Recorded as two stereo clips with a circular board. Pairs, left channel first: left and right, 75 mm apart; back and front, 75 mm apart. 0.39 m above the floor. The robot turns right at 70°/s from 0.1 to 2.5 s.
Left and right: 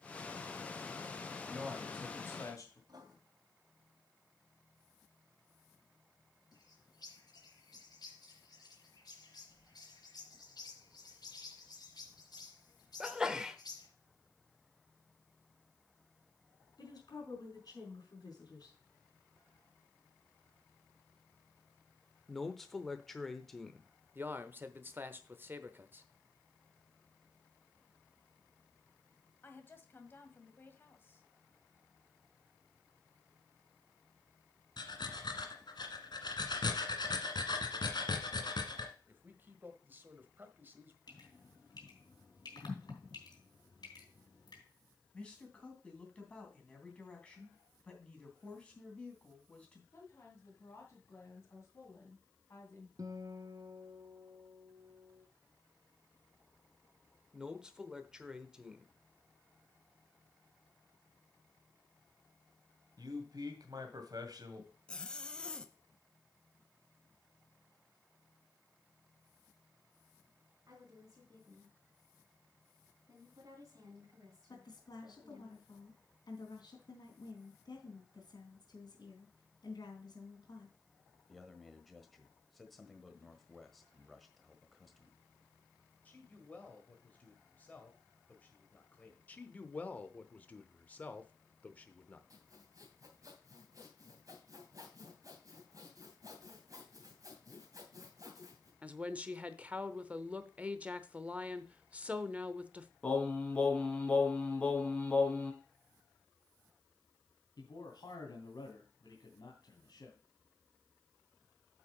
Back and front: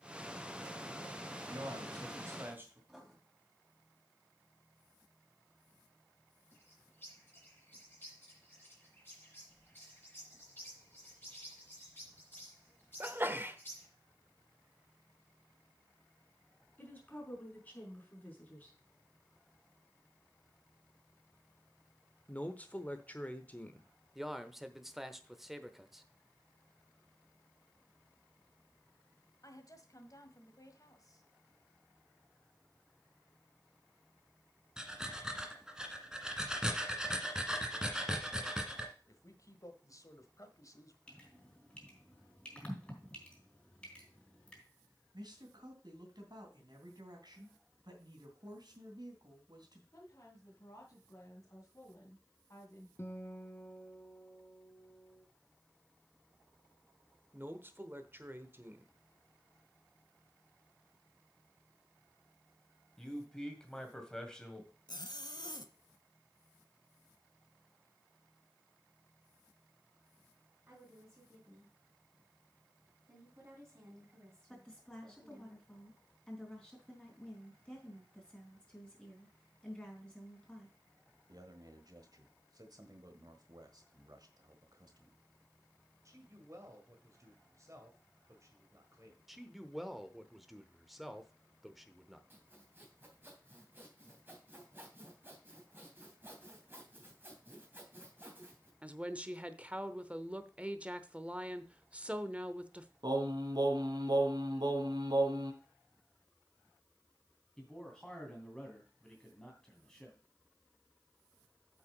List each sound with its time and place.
1.5 s a man speaking: 15° right, 2.5 m; by 2.8 s 55° left, 2.5 m
2.9 s writing: 85° right, 3 m
6.5 s a bird: 115° left, 4.5 m
13.0 s a sneeze: 20° right, 1.1 m
16.8 s a woman speaking: 115° left, 5 m
22.3 s a man speaking: 170° left, 0.8 m
24.1 s a man speaking: 85° right, 0.9 m
29.4 s a woman speaking: 145° left, 1.8 m
34.8 s breathing: 80° left, 1.6 m
39.1 s a man speaking: 150° right, 1.4 m
41.1 s dripping: 105° left, 5 m
45.1 s a man speaking: 15° left, 3 m
49.9 s a woman speaking: 135° left, 3 m
53.0 s a guitar: 125° right, 0.9 m
57.3 s a man speaking: 20° right, 1.1 m
63.0 s a man speaking: 100° right, 2 m
64.9 s a zipper: 165° left, 0.7 m
70.7 s a woman speaking: 60° right, 3 m
74.5 s a woman speaking: 105° left, 3.5 m
81.3 s a man speaking: straight ahead, 1.4 m
86.0 s a man speaking: 25° left, 2 m
89.3 s a man speaking: 85° left, 0.8 m
92.3 s sawing: 60° right, 2.5 m
98.8 s a woman speaking: 50° right, 0.8 m
103.0 s singing: 15° left, 1.8 m
107.6 s a man speaking: 100° left, 2.5 m